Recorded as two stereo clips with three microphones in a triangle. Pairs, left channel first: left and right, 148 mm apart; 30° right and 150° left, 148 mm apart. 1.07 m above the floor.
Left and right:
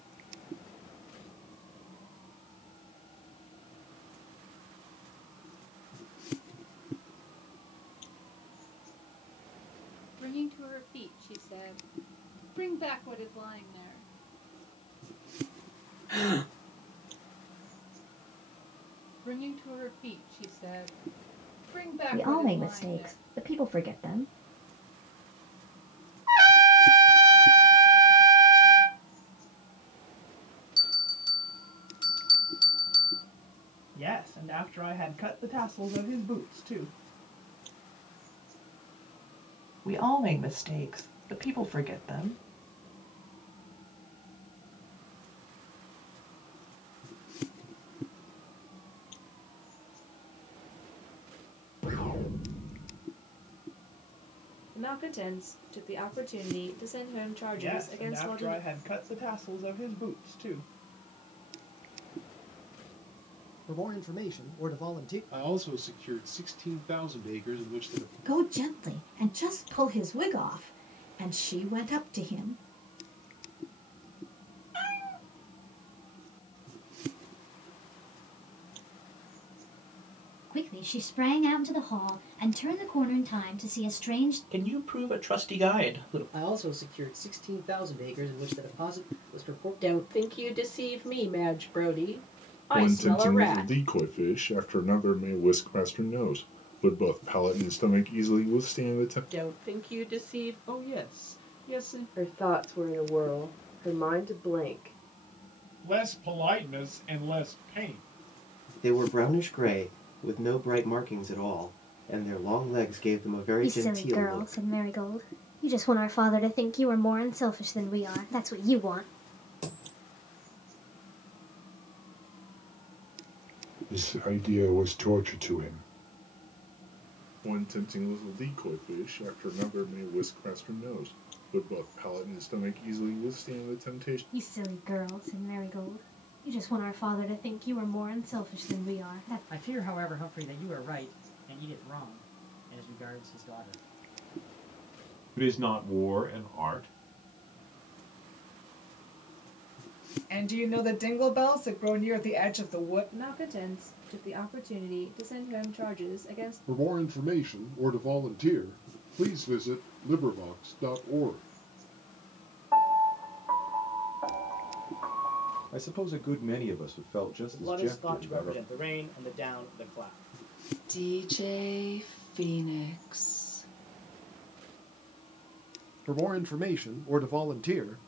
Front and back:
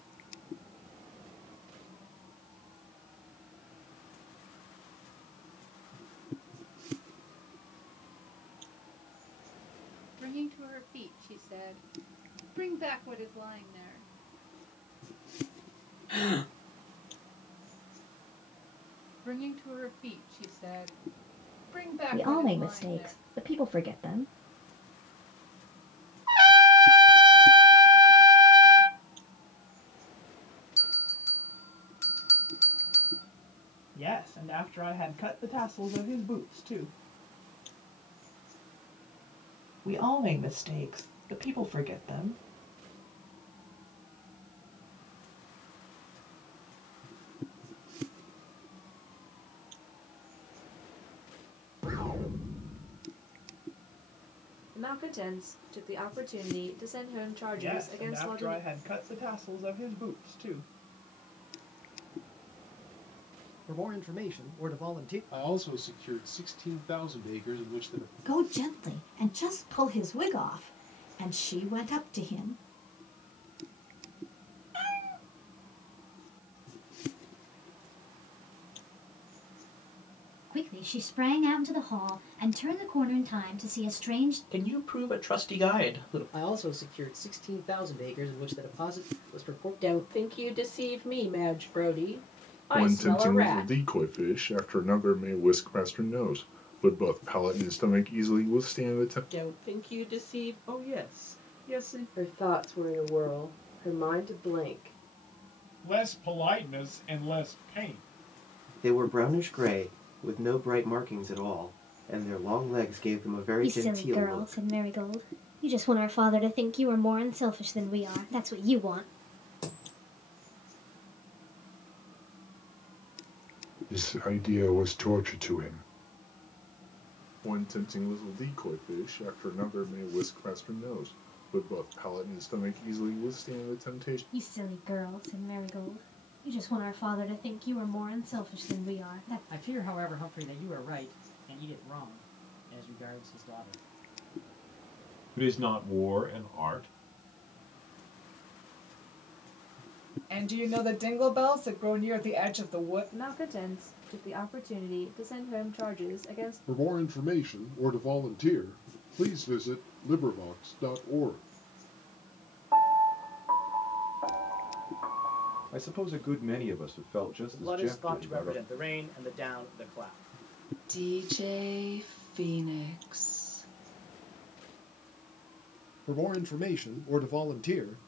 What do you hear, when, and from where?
10.2 s a woman speaking: 135° left, 0.7 m
16.1 s a gasp: 20° left, 0.8 m
19.2 s a woman speaking: 55° left, 1.0 m
22.1 s a woman speaking: 155° right, 0.6 m
26.3 s a trumpet: 150° right, 0.5 m
30.8 s a bell: 35° left, 0.7 m
34.0 s a woman speaking: 65° right, 1.3 m
39.9 s a woman speaking: 170° right, 1.1 m
51.8 s an explosion: 90° left, 0.7 m
54.8 s a woman speaking: 105° left, 0.9 m
57.6 s a woman speaking: 120° left, 1.1 m
63.7 s a man speaking: 85° left, 0.5 m
65.3 s a man speaking: 75° right, 1.2 m
68.2 s a woman speaking: 70° right, 1.2 m
74.7 s a cat meowing: 120° left, 1.3 m
80.5 s a woman speaking: 120° left, 1.2 m
84.5 s a man speaking: 80° right, 1.0 m
86.3 s a man speaking: 80° right, 0.8 m
89.8 s a woman speaking: 30° left, 1.0 m
92.7 s a man speaking: 55° left, 0.7 m
99.3 s a woman speaking: 10° right, 0.9 m
100.7 s a woman speaking: 85° left, 0.6 m
102.2 s a woman speaking: 15° left, 1.0 m
105.8 s a man speaking: 60° right, 1.2 m
108.8 s a man speaking: 80° left, 0.6 m
113.6 s a woman speaking: 150° left, 0.6 m
119.6 s a dropped coin: 85° right, 0.9 m
123.9 s a man speaking: 115° right, 0.8 m
127.4 s a man speaking: 95° right, 0.7 m
134.3 s a woman speaking: 20° left, 1.3 m
139.5 s a man speaking: 25° left, 1.3 m
145.4 s a man speaking: 160° right, 1.3 m
150.3 s a woman speaking: 100° left, 0.9 m
153.1 s a woman speaking: 105° right, 0.6 m
156.7 s a man speaking: 70° right, 0.7 m
162.7 s a piano: 155° right, 0.8 m
165.7 s a man speaking: 80° left, 0.6 m
167.5 s a man speaking: 65° left, 0.8 m
170.9 s a woman speaking: 120° left, 0.7 m
176.1 s a man speaking: 10° right, 0.6 m